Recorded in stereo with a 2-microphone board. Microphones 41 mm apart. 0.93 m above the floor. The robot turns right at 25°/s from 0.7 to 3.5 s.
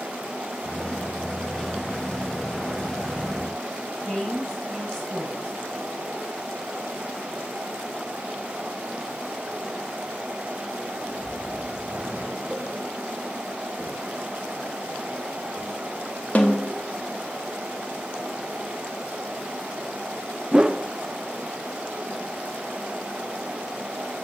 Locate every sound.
4.0 s a woman speaking: 10° left (ahead or behind), 5.5 m
11.0 s a splash: 10° right (ahead or behind), 5 m
16.4 s a snare drum: 35° left (ahead or behind), 1.8 m
20.5 s a whoosh: 20° right (ahead or behind), 0.7 m